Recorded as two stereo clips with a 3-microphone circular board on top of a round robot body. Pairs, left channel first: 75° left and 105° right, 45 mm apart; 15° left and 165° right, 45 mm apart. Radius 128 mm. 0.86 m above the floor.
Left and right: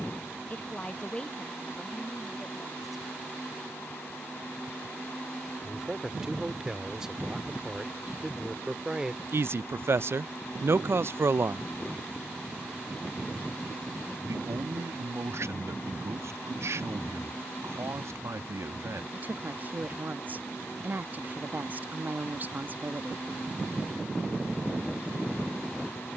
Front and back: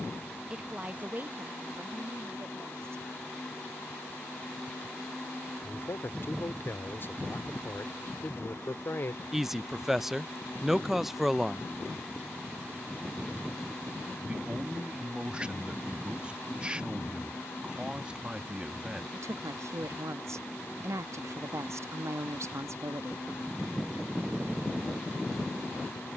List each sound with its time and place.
0.5 s a woman speaking: 125° left; by 3.1 s 175° left
5.6 s a man speaking: 25° right
9.3 s a man speaking: 80° right
14.3 s a man speaking: 95° right
19.1 s a woman speaking: 155° right